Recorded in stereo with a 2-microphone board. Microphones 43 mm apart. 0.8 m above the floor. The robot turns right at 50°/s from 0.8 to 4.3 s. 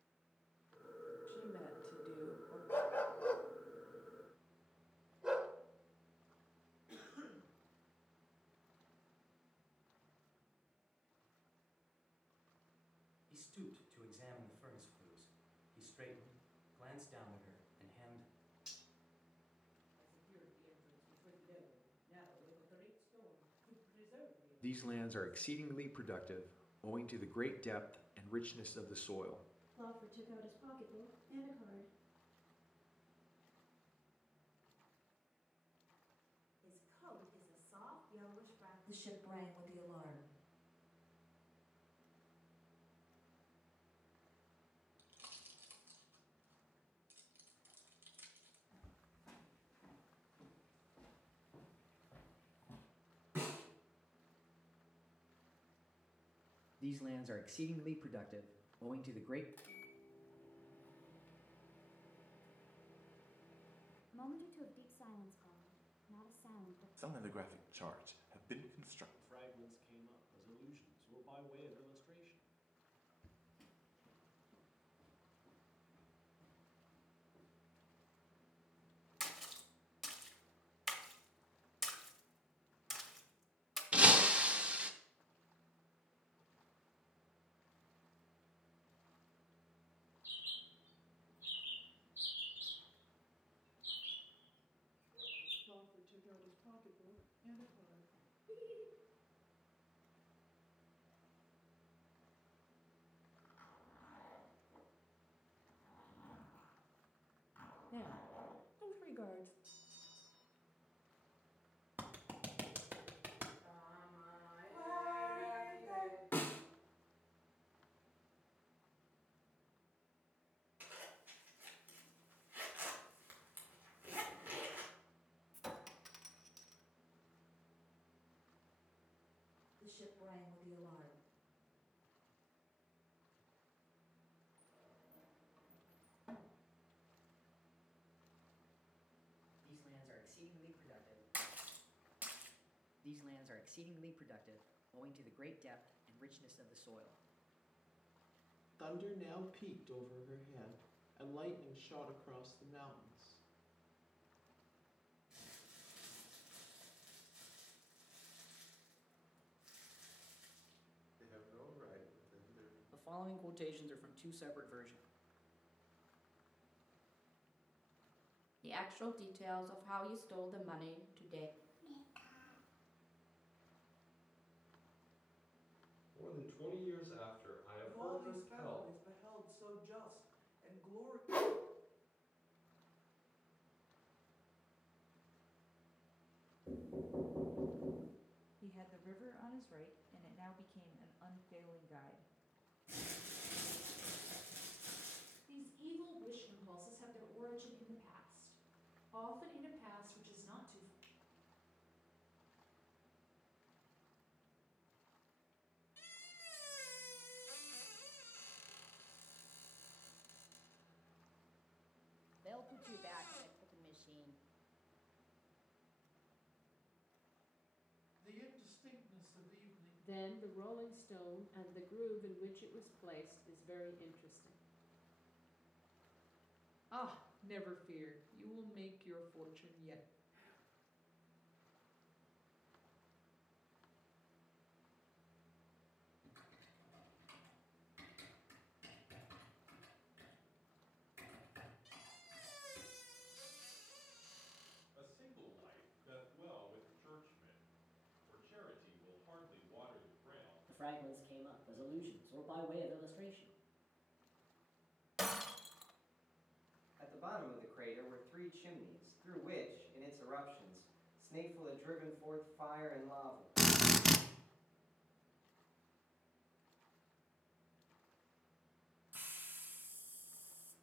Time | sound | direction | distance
1.3 | a woman speaking | 125° left | 1.4 m
2.7 | a dog barking | 55° left (ahead or behind) | 0.8 m
6.9 | a cough | 25° right (ahead or behind) | 4.5 m
13.3 | a man speaking | 20° right (ahead or behind) | 2 m
18.7 | cutlery clinking | 10° right (ahead or behind) | 1.3 m
20.0 | a woman speaking | 25° right (ahead or behind) | 4 m
24.6 | a man speaking | 30° left (ahead or behind) | 0.6 m
29.8 | a woman speaking | 65° right (ahead or behind) | 4.5 m
36.6 | a woman speaking | 75° right (ahead or behind) | 3 m
38.9 | a woman speaking | 55° right (ahead or behind) | 4 m
45.0 | a pop | 55° right (ahead or behind) | 1.4 m
48.7 | footsteps | 5° left (ahead or behind) | 3 m
53.4 | a snare drum | 55° right (ahead or behind) | 4.5 m
56.8 | a man speaking | 10° right (ahead or behind) | 0.6 m
59.5 | a microwave | 40° left (ahead or behind) | 1.2 m
64.1 | a woman speaking | 55° left (ahead or behind) | 0.8 m
67.0 | a man speaking | 65° right (ahead or behind) | 0.8 m
69.2 | a man speaking | 15° right (ahead or behind) | 1.8 m
73.2 | footsteps | 20° left (ahead or behind) | 1.0 m
79.2 | a splash | 5° right (ahead or behind) | 1.2 m
83.9 | breaking glass | 30° right (ahead or behind) | 0.7 m
90.2 | a bird | 60° right (ahead or behind) | 4.5 m
95.7 | a woman speaking | 15° right (ahead or behind) | 1.2 m
97.1 | footsteps | 45° left (ahead or behind) | 1.5 m
98.5 | laughter | 65° right (ahead or behind) | 2 m
103.4 | a zipper | 35° left (ahead or behind) | 2.5 m
107.9 | a woman speaking | 50° left (ahead or behind) | 0.8 m
109.6 | a bell | 30° right (ahead or behind) | 3.5 m
112.0 | a clap | 45° right (ahead or behind) | 1.1 m
113.6 | singing | 35° right (ahead or behind) | 3 m
116.3 | a snare drum | 45° left (ahead or behind) | 1.2 m
120.8 | a zipper | 45° right (ahead or behind) | 2 m
125.5 | a clink | centre (ahead or behind) | 0.6 m
129.8 | a woman speaking | 55° right (ahead or behind) | 3.5 m
134.6 | a sliding door | 15° right (ahead or behind) | 1.0 m
139.6 | a man speaking | 15° right (ahead or behind) | 3.5 m
141.3 | a splash | 40° right (ahead or behind) | 1.2 m
143.0 | a man speaking | 20° right (ahead or behind) | 0.8 m
148.8 | a woman speaking | 10° right (ahead or behind) | 1.1 m
155.3 | crumpling | 20° right (ahead or behind) | 2.5 m
161.2 | a man speaking | 60° right (ahead or behind) | 2 m
162.9 | a man speaking | 5° right (ahead or behind) | 1.0 m
168.6 | a woman speaking | 5° right (ahead or behind) | 1.2 m
171.6 | a child speaking | 25° left (ahead or behind) | 1.8 m
176.2 | a man speaking | 40° left (ahead or behind) | 2.5 m
177.8 | a woman speaking | 40° right (ahead or behind) | 3 m
181.3 | a whoosh | 30° left (ahead or behind) | 1.0 m
186.7 | knocking | 45° right (ahead or behind) | 2 m
188.6 | a woman speaking | centre (ahead or behind) | 0.8 m
192.9 | crumpling | 60° right (ahead or behind) | 3 m
195.5 | a woman speaking | 70° right (ahead or behind) | 2.5 m
201.0 | a finger snap | 70° right (ahead or behind) | 2.5 m
206.0 | a squeak | 60° left (ahead or behind) | 0.6 m
212.4 | a woman speaking | 25° right (ahead or behind) | 0.7 m
218.2 | a man speaking | 20° right (ahead or behind) | 3.5 m
220.0 | a woman speaking | 55° left (ahead or behind) | 0.7 m
226.9 | a woman speaking | 10° right (ahead or behind) | 1.1 m
230.3 | whispering | 70° right (ahead or behind) | 3 m
236.2 | typing on a keyboard | 80° right | 4 m
241.8 | a squeak | centre (ahead or behind) | 1.6 m
244.9 | a man speaking | 85° right | 3.5 m
250.7 | a man speaking | 65° right (ahead or behind) | 4 m
255.2 | breaking glass | 5° right (ahead or behind) | 0.7 m
257.0 | a man speaking | 80° right | 4 m
263.6 | a drill | 5° left (ahead or behind) | 0.5 m
269.1 | a hiss | 50° right (ahead or behind) | 0.6 m